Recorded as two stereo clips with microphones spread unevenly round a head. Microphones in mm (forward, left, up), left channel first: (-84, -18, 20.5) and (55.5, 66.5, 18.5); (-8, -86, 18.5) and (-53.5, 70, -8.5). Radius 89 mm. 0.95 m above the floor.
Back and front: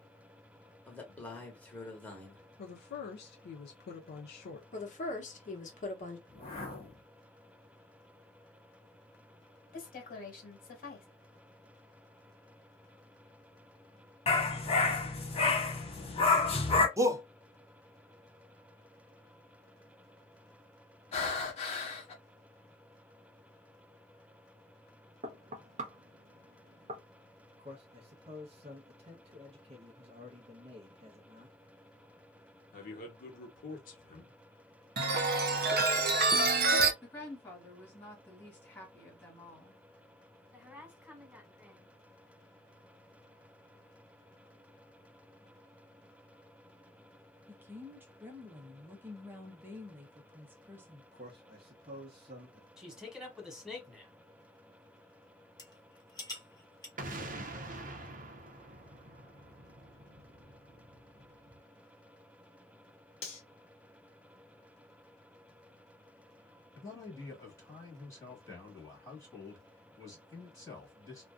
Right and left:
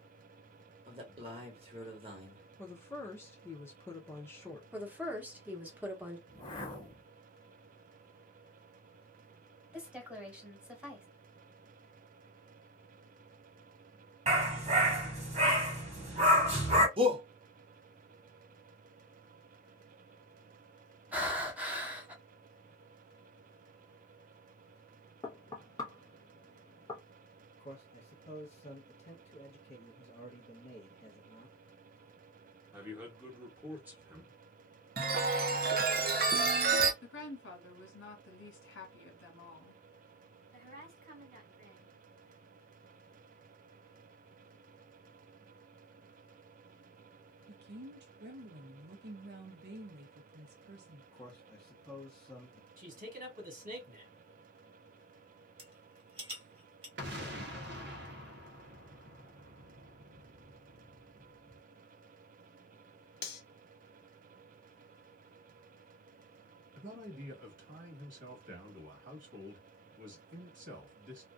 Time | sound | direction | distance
0.9 | a man speaking | 135° left | 1.2 m
2.6 | a woman speaking | 155° right | 0.6 m
4.7 | a woman speaking | straight behind | 1.0 m
6.3 | a whoosh | 105° right | 1.0 m
9.7 | a woman speaking | 175° right | 1.3 m
14.3 | a dog barking | 160° left | 1.2 m
17.0 | a shout | 90° left | 0.5 m
21.1 | breathing | 165° right | 0.9 m
25.2 | knocking | straight ahead | 0.6 m
27.6 | a man speaking | 20° right | 0.6 m
32.7 | a man speaking | straight behind | 1.0 m
35.0 | a chime | 60° left | 0.5 m
37.0 | a woman speaking | 70° right | 1.4 m
40.5 | a woman speaking | 115° left | 1.6 m
47.5 | a woman speaking | 110° left | 0.6 m
51.1 | a man speaking | 5° left | 0.9 m
52.8 | a man speaking | 115° left | 1.6 m
55.6 | a rattle | 150° left | 1.2 m
57.0 | an explosion | 75° left | 0.6 m
63.2 | cutlery clinking | 90° right | 1.0 m
66.8 | a man speaking | 135° left | 1.1 m